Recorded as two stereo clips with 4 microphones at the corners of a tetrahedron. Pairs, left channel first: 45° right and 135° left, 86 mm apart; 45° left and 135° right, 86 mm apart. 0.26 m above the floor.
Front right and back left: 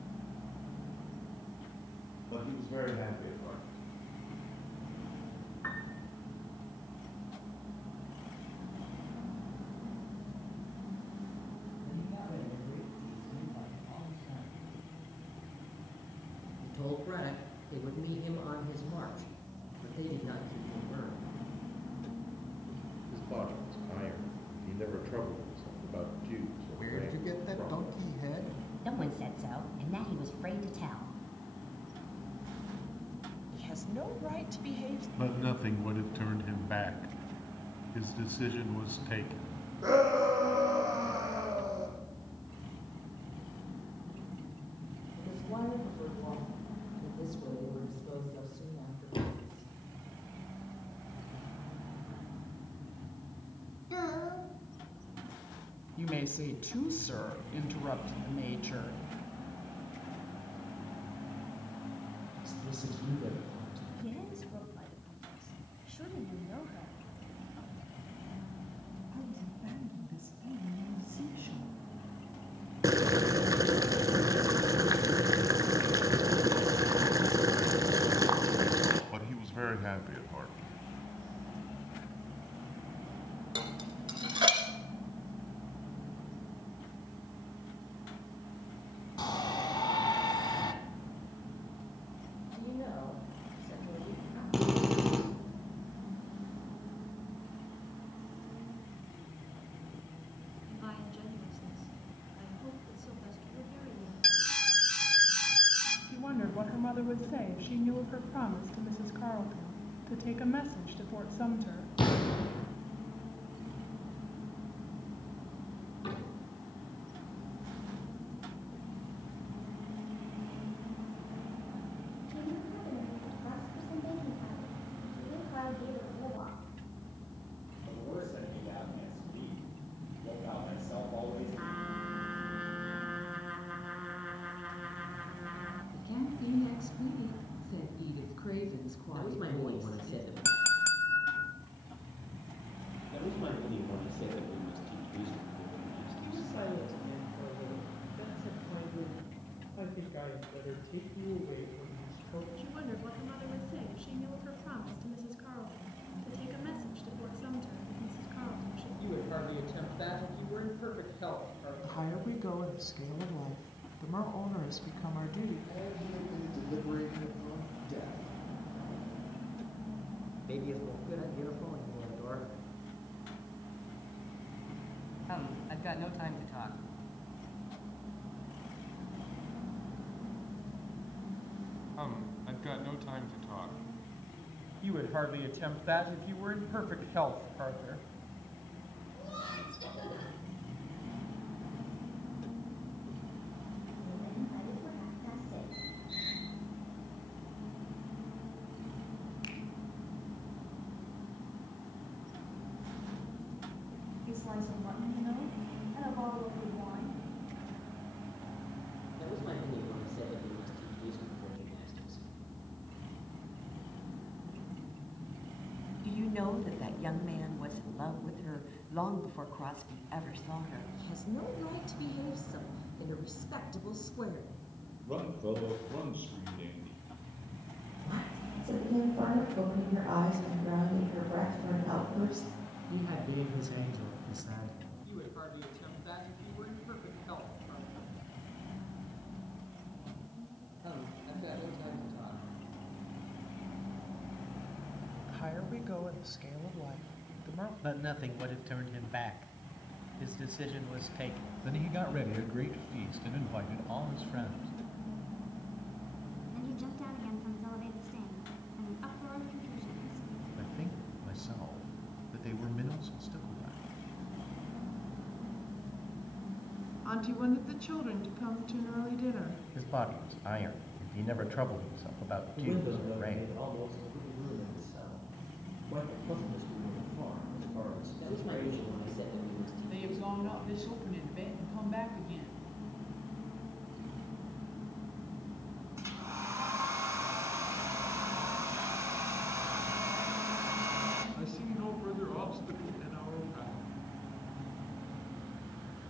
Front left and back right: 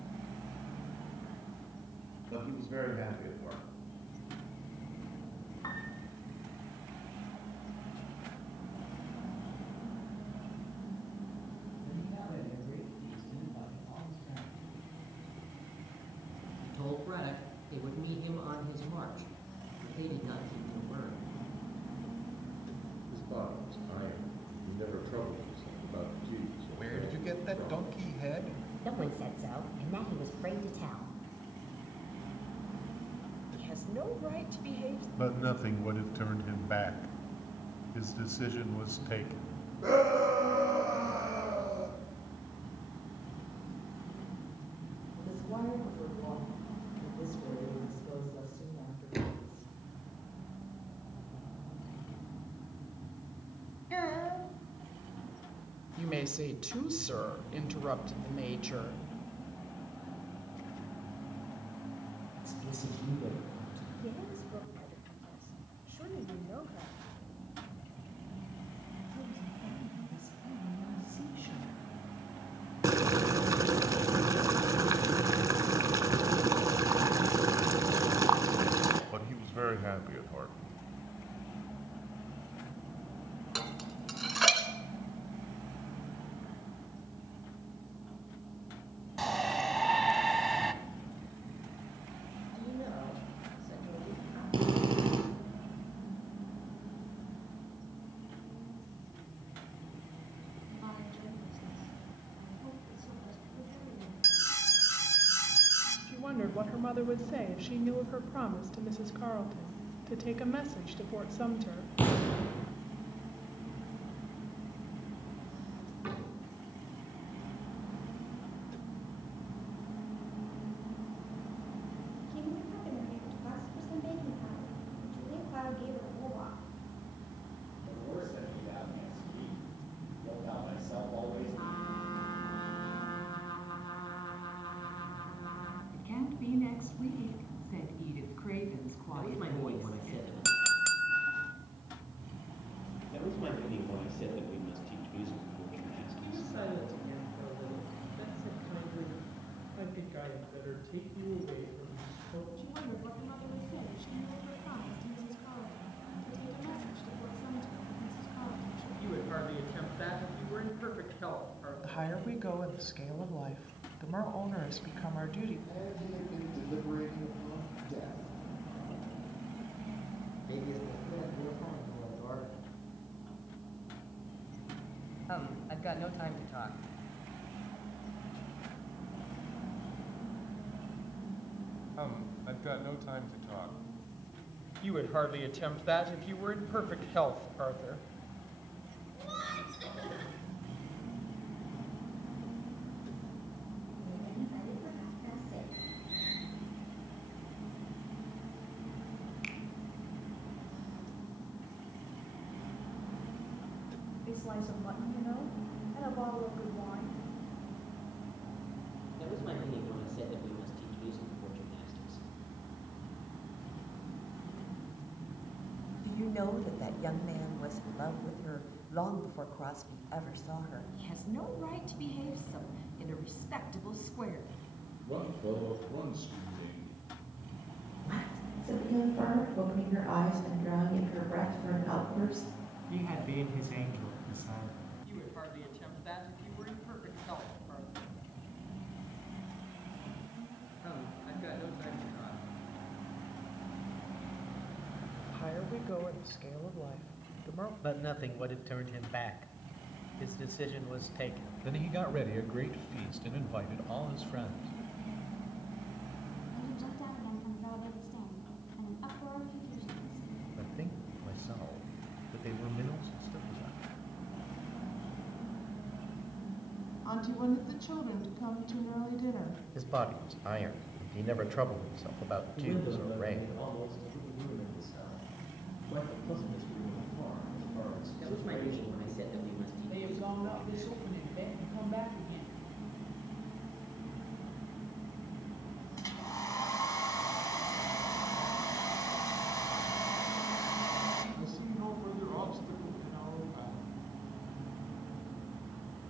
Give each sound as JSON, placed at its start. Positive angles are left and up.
{"t": 2.3, "sound": "a man speaking", "azimuth_deg": -85, "distance_m": 6.5}
{"t": 5.6, "sound": "a piano", "azimuth_deg": 10, "distance_m": 2.0}
{"t": 11.8, "sound": "a man speaking", "azimuth_deg": 10, "distance_m": 5.5}
{"t": 16.6, "sound": "a man speaking", "azimuth_deg": -95, "distance_m": 4.0}
{"t": 23.1, "sound": "a man speaking", "azimuth_deg": -150, "distance_m": 4.0}
{"t": 26.8, "sound": "a man speaking", "azimuth_deg": -45, "distance_m": 1.5}
{"t": 28.9, "sound": "a woman speaking", "azimuth_deg": -165, "distance_m": 1.5}
{"t": 33.5, "sound": "a woman speaking", "azimuth_deg": -140, "distance_m": 1.1}
{"t": 35.2, "sound": "a man speaking", "azimuth_deg": 10, "distance_m": 1.2}
{"t": 39.8, "sound": "a shout", "azimuth_deg": 180, "distance_m": 8.0}
{"t": 45.2, "sound": "a woman speaking", "azimuth_deg": -20, "distance_m": 8.5}
{"t": 49.1, "sound": "a door slam", "azimuth_deg": -45, "distance_m": 3.0}
{"t": 53.9, "sound": "a child speaking", "azimuth_deg": -20, "distance_m": 1.9}
{"t": 56.0, "sound": "a woman speaking", "azimuth_deg": -70, "distance_m": 1.1}
{"t": 62.4, "sound": "a woman speaking", "azimuth_deg": 160, "distance_m": 7.5}
{"t": 64.0, "sound": "a woman speaking", "azimuth_deg": -115, "distance_m": 1.2}
{"t": 69.1, "sound": "a man speaking", "azimuth_deg": 180, "distance_m": 1.3}
{"t": 72.8, "sound": "boiling", "azimuth_deg": 180, "distance_m": 0.7}
{"t": 79.1, "sound": "a man speaking", "azimuth_deg": -150, "distance_m": 1.0}
{"t": 83.5, "sound": "dishes clattering", "azimuth_deg": 135, "distance_m": 2.0}
{"t": 89.2, "sound": "a shout", "azimuth_deg": -40, "distance_m": 1.7}
{"t": 92.5, "sound": "a woman speaking", "azimuth_deg": -95, "distance_m": 5.0}
{"t": 94.5, "sound": "a drill", "azimuth_deg": -140, "distance_m": 3.0}
{"t": 100.7, "sound": "a woman speaking", "azimuth_deg": -140, "distance_m": 3.0}
{"t": 104.2, "sound": "an alarm", "azimuth_deg": 30, "distance_m": 1.0}
{"t": 106.1, "sound": "a woman speaking", "azimuth_deg": -60, "distance_m": 1.0}
{"t": 112.0, "sound": "an explosion", "azimuth_deg": -25, "distance_m": 2.5}
{"t": 116.0, "sound": "a cupboard door", "azimuth_deg": -70, "distance_m": 9.5}
{"t": 122.2, "sound": "a woman speaking", "azimuth_deg": -40, "distance_m": 7.0}
{"t": 127.9, "sound": "a man speaking", "azimuth_deg": -95, "distance_m": 6.0}
{"t": 131.6, "sound": "a trumpet", "azimuth_deg": 60, "distance_m": 1.4}
{"t": 135.9, "sound": "a woman speaking", "azimuth_deg": -20, "distance_m": 2.5}
{"t": 139.1, "sound": "a man speaking", "azimuth_deg": -15, "distance_m": 2.0}
{"t": 140.4, "sound": "a clink", "azimuth_deg": -45, "distance_m": 0.6}
{"t": 143.1, "sound": "a man speaking", "azimuth_deg": -35, "distance_m": 7.5}
{"t": 146.2, "sound": "a woman speaking", "azimuth_deg": -90, "distance_m": 5.5}
{"t": 152.6, "sound": "a woman speaking", "azimuth_deg": 55, "distance_m": 2.5}
{"t": 159.0, "sound": "a woman speaking", "azimuth_deg": -20, "distance_m": 3.5}
{"t": 161.8, "sound": "a woman speaking", "azimuth_deg": -25, "distance_m": 1.5}
{"t": 165.7, "sound": "a man speaking", "azimuth_deg": -30, "distance_m": 9.5}
{"t": 170.5, "sound": "a man speaking", "azimuth_deg": 25, "distance_m": 3.0}
{"t": 175.3, "sound": "a man speaking", "azimuth_deg": 0, "distance_m": 1.5}
{"t": 182.0, "sound": "a man speaking", "azimuth_deg": -145, "distance_m": 1.3}
{"t": 184.8, "sound": "a woman speaking", "azimuth_deg": 135, "distance_m": 1.1}
{"t": 189.2, "sound": "laughter", "azimuth_deg": -45, "distance_m": 5.5}
{"t": 194.0, "sound": "a woman speaking", "azimuth_deg": -90, "distance_m": 6.0}
{"t": 195.7, "sound": "a squeak", "azimuth_deg": -20, "distance_m": 5.0}
{"t": 199.4, "sound": "a finger snap", "azimuth_deg": -35, "distance_m": 2.0}
{"t": 204.3, "sound": "a woman speaking", "azimuth_deg": 100, "distance_m": 1.8}
{"t": 209.2, "sound": "a man speaking", "azimuth_deg": -35, "distance_m": 9.0}
{"t": 216.0, "sound": "a woman speaking", "azimuth_deg": 20, "distance_m": 1.6}
{"t": 220.9, "sound": "a woman speaking", "azimuth_deg": -25, "distance_m": 2.0}
{"t": 225.1, "sound": "a man speaking", "azimuth_deg": -160, "distance_m": 4.5}
{"t": 228.0, "sound": "a woman speaking", "azimuth_deg": 155, "distance_m": 6.5}
{"t": 232.9, "sound": "a man speaking", "azimuth_deg": 165, "distance_m": 3.0}
{"t": 235.1, "sound": "a woman speaking", "azimuth_deg": -30, "distance_m": 2.5}
{"t": 240.8, "sound": "a man speaking", "azimuth_deg": 110, "distance_m": 4.0}
{"t": 245.3, "sound": "a woman speaking", "azimuth_deg": 40, "distance_m": 0.9}
{"t": 247.8, "sound": "a man speaking", "azimuth_deg": 80, "distance_m": 1.1}
{"t": 251.6, "sound": "a man speaking", "azimuth_deg": 170, "distance_m": 1.1}
{"t": 256.5, "sound": "a woman speaking", "azimuth_deg": 50, "distance_m": 2.5}
{"t": 260.6, "sound": "a man speaking", "azimuth_deg": -145, "distance_m": 1.0}
{"t": 267.1, "sound": "a woman speaking", "azimuth_deg": 30, "distance_m": 2.5}
{"t": 269.8, "sound": "a man speaking", "azimuth_deg": -65, "distance_m": 1.2}
{"t": 272.6, "sound": "a man speaking", "azimuth_deg": 90, "distance_m": 3.5}
{"t": 278.2, "sound": "a man speaking", "azimuth_deg": -75, "distance_m": 5.5}
{"t": 279.9, "sound": "a woman speaking", "azimuth_deg": -150, "distance_m": 1.8}
{"t": 286.0, "sound": "a hair dryer", "azimuth_deg": 85, "distance_m": 1.9}
{"t": 291.4, "sound": "a man speaking", "azimuth_deg": -125, "distance_m": 2.5}